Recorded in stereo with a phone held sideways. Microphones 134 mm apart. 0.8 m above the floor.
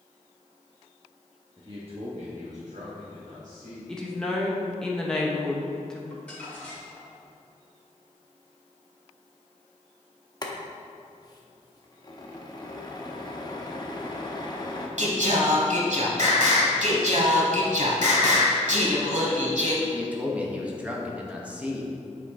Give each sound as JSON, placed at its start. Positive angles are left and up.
{"t": 1.6, "sound": "a man speaking", "side_deg": -30, "distance_m": 0.9}
{"t": 3.9, "sound": "a woman speaking", "side_deg": 5, "distance_m": 0.8}
{"t": 6.1, "sound": "crumpling", "side_deg": 10, "distance_m": 1.5}
{"t": 10.4, "sound": "boiling", "side_deg": 30, "distance_m": 0.8}
{"t": 15.0, "sound": "singing", "side_deg": -65, "distance_m": 1.2}
{"t": 19.8, "sound": "a man speaking", "side_deg": -10, "distance_m": 0.8}